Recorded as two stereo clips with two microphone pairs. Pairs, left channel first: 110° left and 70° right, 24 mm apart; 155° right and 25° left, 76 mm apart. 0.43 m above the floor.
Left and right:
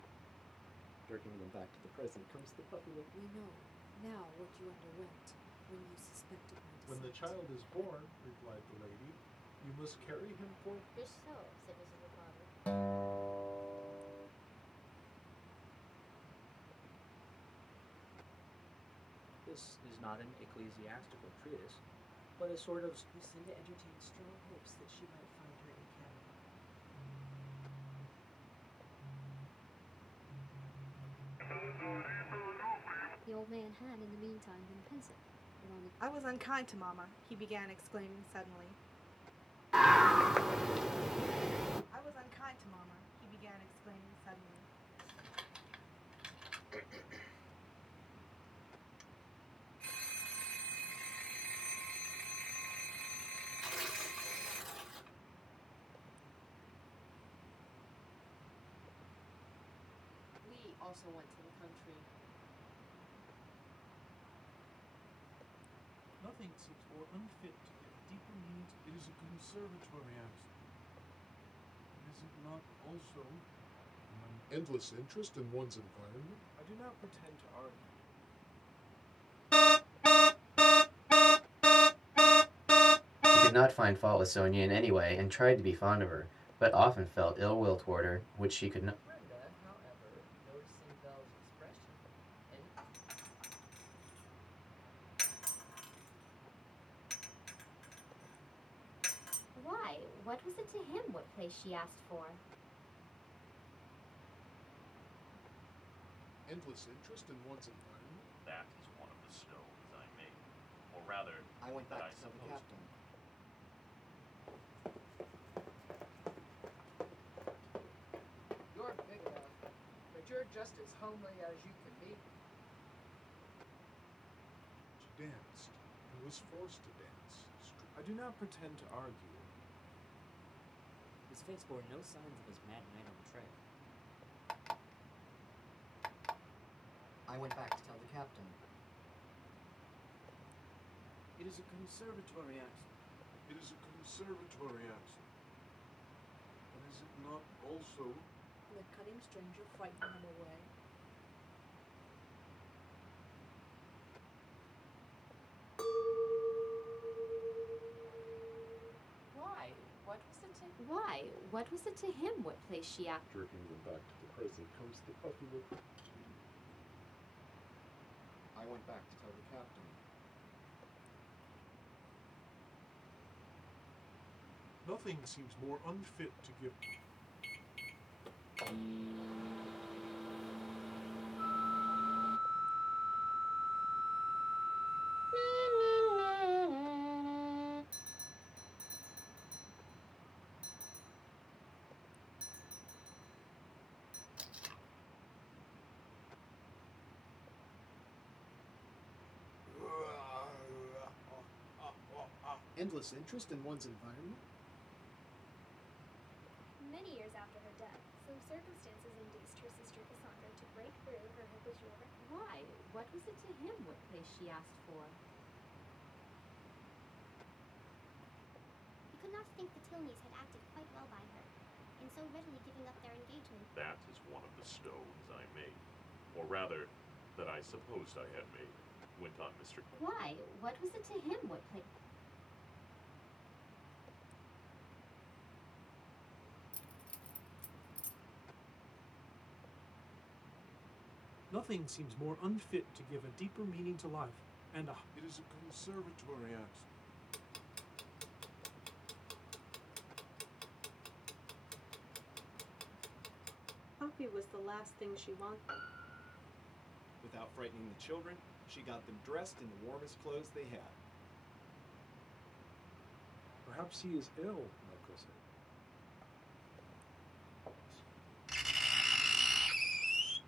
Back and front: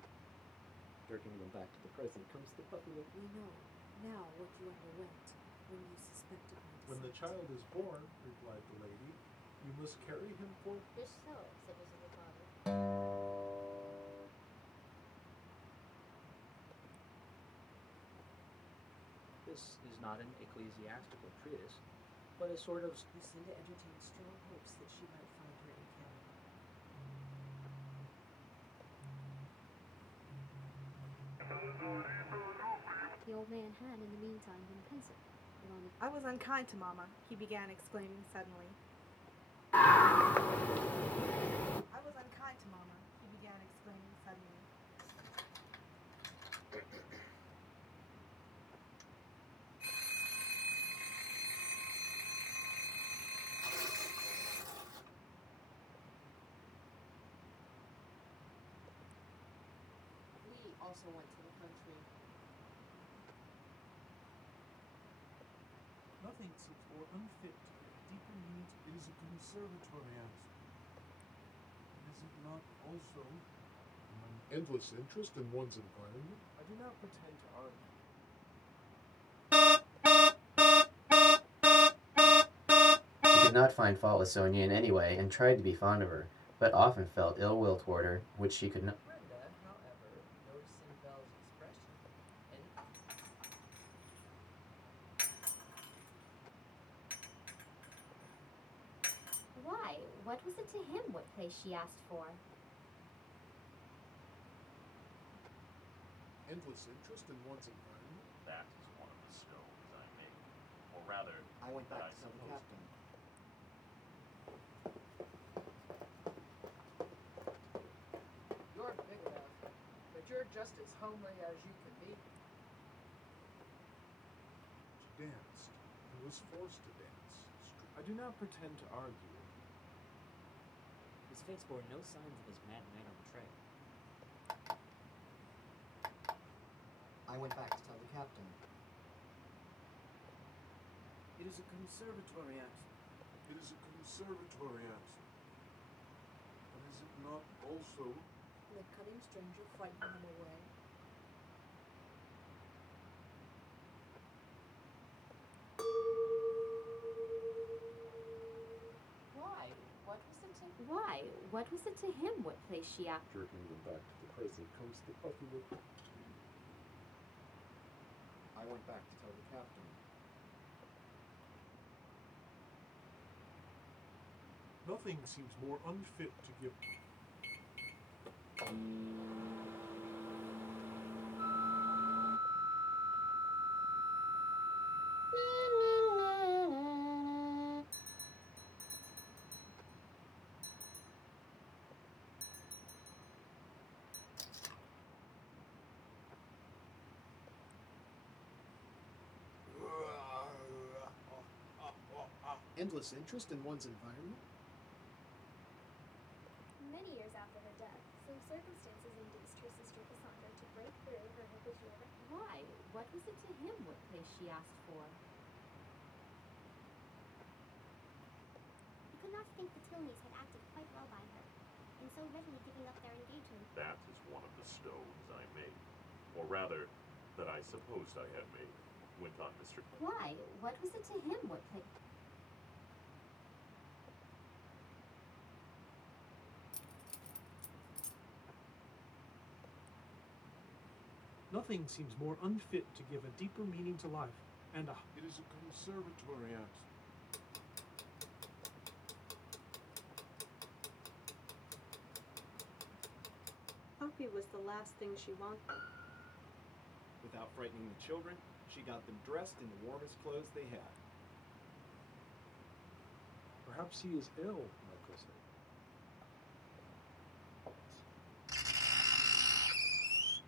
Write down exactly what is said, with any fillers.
Bringing them back to the present comes the puppy. We know now what you underwent when you suspected my descent. When the child is born, replied the lady, you must carry him for... Just so, said his little father. This is not an ecclesiastical treatise, but a sort of... Lucinda entertained strong hopes that she might find her in Canada. The old man had, in the meantime, been pensive. Only... I was unkind to Mama, he began exclaiming suddenly. I was unkind to Mama, he began exclaiming suddenly. We also went to the country. Nothing seems more unfit to give deeper meaning to it is a conservatory house. Is it not also an endless interest in one's environment? I do not pretend to argue. She did not find fault with Sonia in any way and tried to be fond of her, but often felt ill will toward her, which she could not. Brenda, however, noticing Belle's expression and why? What was it to him what place she asked for? Endless interest in one's environment? That is one of the stones I made. Or rather, I went back I to tell the captain. You're big enough, but you're just as homely as you can be. She danced and was forced to dance. I do not pretend to argue. His face bore no signs of his mad night on the trail. I went back to tell the captain. It is a conservatory house. It is a conservatory house. But is it not also... The cunning stranger frightened him away. Why? What was it to Why? What was it to him what place she asked? Jerking them back to the present comes the puppy with. I went back to tell the captain. Nothing seems more unfit to give. Endless interest in one's environment? Many years after her death, some circumstances induced her sister Cassandra to break through her habitual... Why? What was it to him what place she asked for? He could not think the Tilneys had acted quite well by her, in so readily giving up their engagement. That is one of the stones I made. Or rather, that I supposed I had made, went on Mister Why? What was it to him what place... Nothing seems more unfit to give a deeper meaning to life, and a... It is a conservatory house. Coffee was the last thing she wanted. Without frightening the children, she got them dressed in the warmest clothes they had. Perhaps he is ill, Marco said.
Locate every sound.
1.1 s a man speaking: 50° right, 1.0 m; by 3.0 s 85° left, 1.0 m
3.1 s a woman speaking: 15° left, 0.9 m
6.9 s a man speaking: 90° left, 2.5 m
11.0 s a woman speaking: straight behind, 1.1 m
12.7 s a guitar: 105° left, 0.9 m
19.5 s a man speaking: 140° left, 0.8 m
23.1 s a woman speaking: 80° left, 2.5 m
26.7 s a phone buzzing: 25° right, 1.2 m
31.4 s singing: 65° left, 0.8 m
33.3 s a woman speaking: 10° right, 1.0 m
36.0 s a woman speaking: 15° right, 0.8 m
39.7 s a scream: 115° right, 1.0 m
41.9 s a woman speaking: 55° left, 2 m
45.0 s typing on a keyboard: 115° right, 0.8 m
46.7 s throat clearing: 10° right, 2.5 m
49.8 s a phone ringing: 95° left, 2.0 m
53.6 s tearing paper: 5° left, 2 m
60.4 s a woman speaking: 5° left, 2.5 m
66.2 s a man speaking: 20° right, 2 m
68.8 s a man speaking: 50° left, 2 m
74.5 s a man speaking: 130° right, 1.1 m
76.6 s a man speaking: 5° left, 1.7 m
79.5 s an alarm: 85° left, 0.8 m
83.3 s a man speaking: 5° right, 2.5 m
89.0 s a woman speaking: 50° right, 1.7 m
92.8 s a doorbell: 40° left, 1.6 m
99.5 s a woman speaking: 95° left, 2 m
106.5 s a man speaking: 60° left, 1.1 m
108.5 s a man speaking: 10° left, 2 m
111.6 s a man speaking: 5° right, 1.4 m
114.5 s running footsteps: 5° right, 1.4 m; by 119.7 s 85° left, 2.5 m
118.7 s a woman speaking: 95° left, 2 m
125.0 s a man speaking: straight behind, 1.2 m
128.0 s a man speaking: straight behind, 0.8 m
131.3 s a man speaking: 85° right, 0.8 m
134.5 s an alarm clock: 50° left, 0.9 m
137.3 s a man speaking: 5° left, 2.5 m
141.4 s a man speaking: 75° left, 1.9 m
143.5 s a man speaking: 80° left, 2 m
148.7 s a woman speaking: 50° left, 1.9 m
150.0 s a piano: 90° left, 2 m
155.8 s a clink: 125° left, 0.8 m
159.2 s a woman speaking: 10° left, 2 m
160.8 s a woman speaking: 25° left, 0.8 m
163.3 s a man speaking: 80° left, 2 m
165.7 s a drawer: 40° right, 1.3 m
168.6 s a man speaking: 85° left, 1.5 m
174.8 s a man speaking: 50° left, 1.1 m
176.8 s a microwave: 10° left, 0.7 m
181.4 s a flute: 10° left, 2 m
185.3 s singing: 125° right, 0.8 m
187.9 s a bell: 30° right, 1.1 m
194.4 s tape being pulled: 100° right, 0.8 m
199.7 s laughter: 100° left, 0.8 m
202.8 s a man speaking: 120° left, 1.1 m
206.8 s a woman speaking: 125° right, 1.0 m
212.2 s a woman speaking: 85° left, 1.6 m
219.1 s a woman speaking: straight behind, 0.8 m
223.8 s a man speaking: 40° left, 1.1 m
229.9 s a woman speaking: 160° left, 1.6 m
236.7 s keys jangling: 125° left, 0.8 m
241.5 s a man speaking: 115° right, 1.0 m
245.1 s a man speaking: 60° left, 0.7 m
247.3 s ticking: 165° left, 1.0 m
254.0 s a woman speaking: 85° right, 0.9 m
255.7 s a piano: 160° left, 1.0 m
257.2 s a man speaking: 15° left, 0.8 m
263.7 s a man speaking: 90° right, 0.8 m
266.2 s writing: 10° left, 2.5 m